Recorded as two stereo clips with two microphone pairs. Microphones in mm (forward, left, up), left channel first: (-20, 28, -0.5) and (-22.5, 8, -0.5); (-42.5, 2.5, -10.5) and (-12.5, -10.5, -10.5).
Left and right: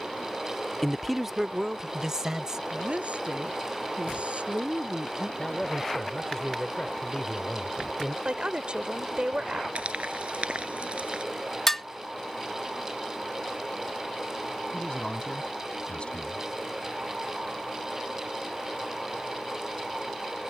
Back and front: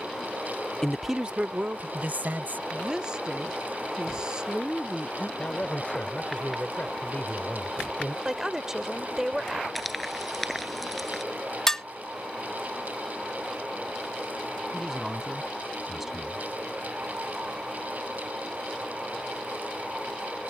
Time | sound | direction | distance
0.8 | a man speaking | 150° left | ?
2.7 | a woman speaking | 85° right | ?
5.4 | a man speaking | 135° left | ?
8.2 | a woman speaking | 95° right | ?
9.8 | frying | 110° right | ?
11.7 | dishes clattering | 140° left | ?
14.7 | a man speaking | 60° left | ?